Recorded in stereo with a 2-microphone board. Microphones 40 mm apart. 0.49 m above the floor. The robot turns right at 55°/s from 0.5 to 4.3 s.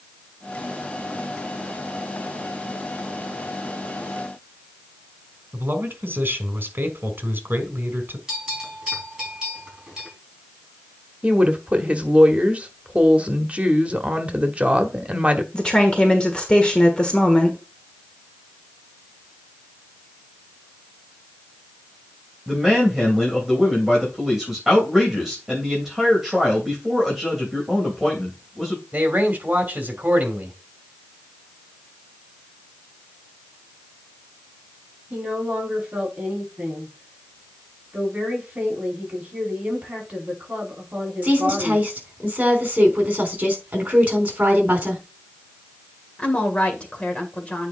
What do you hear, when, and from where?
5.5 s a man speaking: 55° right (ahead or behind), 2.0 m
8.3 s a bell: 15° right (ahead or behind), 4 m
11.2 s a woman speaking: 30° right (ahead or behind), 1.1 m
15.5 s a woman speaking: 25° left (ahead or behind), 1.4 m
22.5 s a man speaking: 10° right (ahead or behind), 3 m
28.9 s a man speaking: 40° right (ahead or behind), 2.5 m
35.1 s a woman speaking: 25° right (ahead or behind), 5 m
41.2 s a woman speaking: 35° right (ahead or behind), 3.5 m
46.2 s a woman speaking: 30° left (ahead or behind), 2.0 m